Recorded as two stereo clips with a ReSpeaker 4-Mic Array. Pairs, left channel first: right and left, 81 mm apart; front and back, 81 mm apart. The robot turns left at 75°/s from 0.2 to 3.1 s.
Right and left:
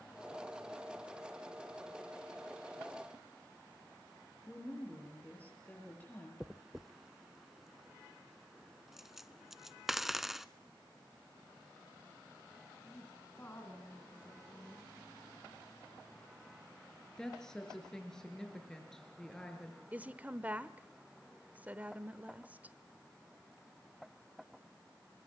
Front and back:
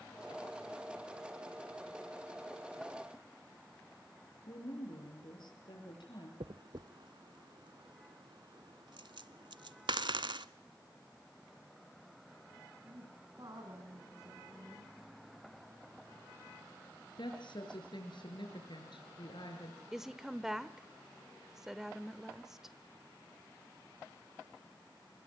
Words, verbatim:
Remembering this every time. Death says a thing significant, the eye had... Is he come back? Said Adam at last.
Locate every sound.
4.5 s a woman speaking: 20° right, 7.5 m
6.4 s a dropped coin: straight behind, 0.6 m
12.8 s a woman speaking: 150° right, 4.5 m
17.2 s a woman speaking: 5° right, 5.5 m
19.9 s a woman speaking: 105° left, 0.8 m